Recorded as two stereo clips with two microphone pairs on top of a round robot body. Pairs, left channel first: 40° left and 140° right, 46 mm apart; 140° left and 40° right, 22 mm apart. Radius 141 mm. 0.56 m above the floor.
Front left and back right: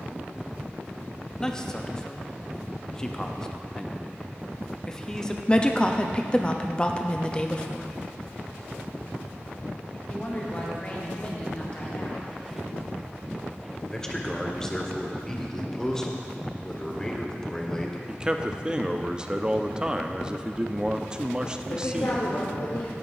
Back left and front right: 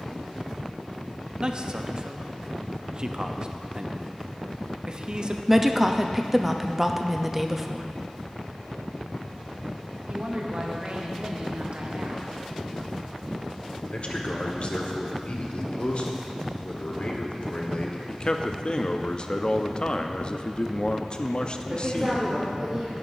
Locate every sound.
1.4 s a man speaking: 15° right, 1.1 m
5.5 s a woman speaking: 35° left, 1.1 m
10.1 s a woman speaking: 15° right, 2 m
13.8 s a man speaking: 115° left, 1.8 m
18.1 s a man speaking: 150° left, 0.9 m
21.7 s a woman speaking: 25° left, 1.8 m